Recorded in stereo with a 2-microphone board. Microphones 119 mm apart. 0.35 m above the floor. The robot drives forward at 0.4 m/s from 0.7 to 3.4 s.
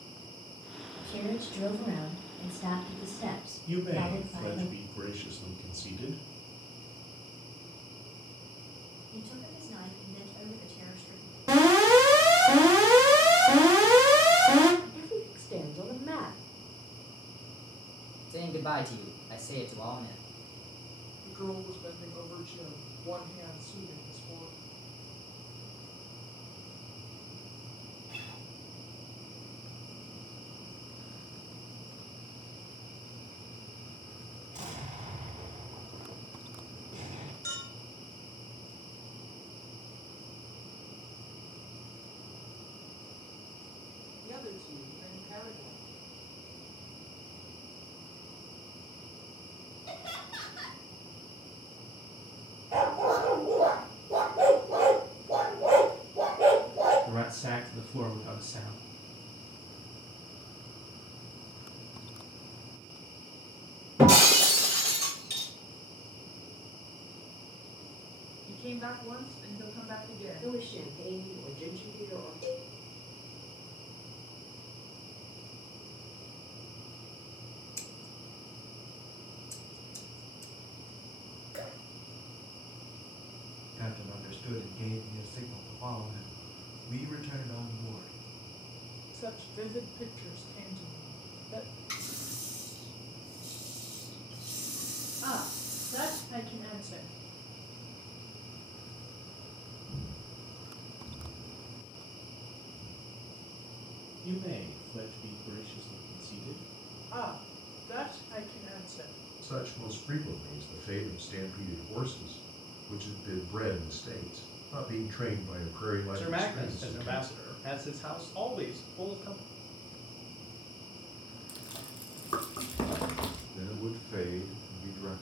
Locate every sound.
1.0 s a woman speaking: 25° left (ahead or behind), 1.5 m; by 4.7 s 20° left (ahead or behind), 2 m
3.7 s a man speaking: 25° right (ahead or behind), 1.6 m
9.1 s a woman speaking: 10° right (ahead or behind), 2.0 m
11.5 s an alarm: 30° right (ahead or behind), 1.7 m
14.8 s a woman speaking: 15° left (ahead or behind), 0.9 m
18.3 s a man speaking: 35° left (ahead or behind), 1.4 m
21.2 s a woman speaking: 5° right (ahead or behind), 1.6 m
28.1 s a guitar: 5° right (ahead or behind), 2.5 m
34.5 s an explosion: 85° right, 0.5 m
37.4 s a clink: 30° left (ahead or behind), 1.1 m
44.2 s a woman speaking: 25° right (ahead or behind), 2.5 m
49.9 s laughter: 40° left (ahead or behind), 1.6 m
52.7 s a dog barking: 25° right (ahead or behind), 1.9 m
57.1 s a man speaking: 50° right (ahead or behind), 2 m
64.0 s breaking glass: 25° right (ahead or behind), 2 m
68.5 s a woman speaking: 5° right (ahead or behind), 3 m
70.4 s a woman speaking: 20° left (ahead or behind), 1.1 m
72.4 s a cowbell: 60° left (ahead or behind), 1.6 m
77.8 s scissors: 25° left (ahead or behind), 0.5 m
81.5 s dripping: 40° right (ahead or behind), 1.7 m
83.8 s a man speaking: 10° right (ahead or behind), 2.5 m
89.1 s a woman speaking: 25° left (ahead or behind), 0.9 m
91.9 s a running tap: 35° right (ahead or behind), 1.1 m
95.2 s a woman speaking: 35° right (ahead or behind), 2.5 m
99.9 s breathing: 30° left (ahead or behind), 0.9 m
104.2 s a man speaking: 20° right (ahead or behind), 0.9 m
107.1 s a woman speaking: 25° left (ahead or behind), 1.1 m
109.4 s a man speaking: 15° left (ahead or behind), 1.3 m
116.2 s a man speaking: 5° left (ahead or behind), 1.1 m
121.5 s chewing: 40° left (ahead or behind), 0.7 m
123.5 s a man speaking: 30° right (ahead or behind), 2.5 m